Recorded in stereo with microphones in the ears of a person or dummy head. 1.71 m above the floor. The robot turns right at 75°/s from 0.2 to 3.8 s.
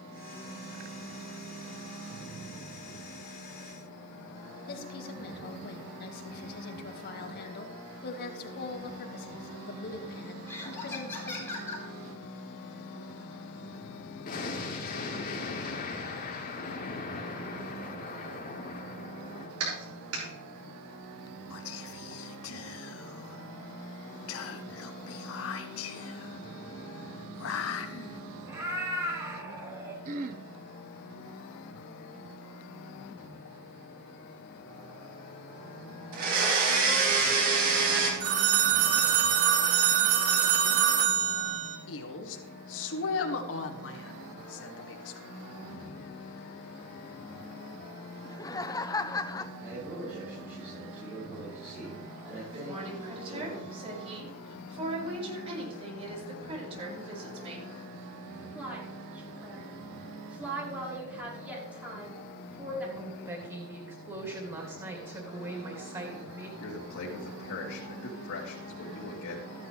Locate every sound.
4.7 s a woman speaking: 65° left (ahead or behind), 1.9 m
10.5 s laughter: 15° left (ahead or behind), 7 m
14.2 s an explosion: 55° left (ahead or behind), 2.5 m
19.6 s a clap: 85° right, 6 m
21.5 s whispering: 75° left (ahead or behind), 0.6 m
28.5 s a cat meowing: 10° right (ahead or behind), 3 m
30.1 s throat clearing: 40° right (ahead or behind), 1.1 m
36.1 s a blender: 45° right (ahead or behind), 4 m
38.2 s a phone ringing: 50° right (ahead or behind), 1.3 m
41.9 s a woman speaking: 80° left, 1.8 m
48.2 s laughter: 25° left (ahead or behind), 0.8 m
49.6 s a man speaking: 5° right (ahead or behind), 7 m
52.5 s a woman speaking: 30° right (ahead or behind), 6.5 m
58.5 s a woman speaking: 5° right (ahead or behind), 5 m
63.0 s a woman speaking: 30° right (ahead or behind), 2 m
66.6 s a man speaking: 70° left (ahead or behind), 2 m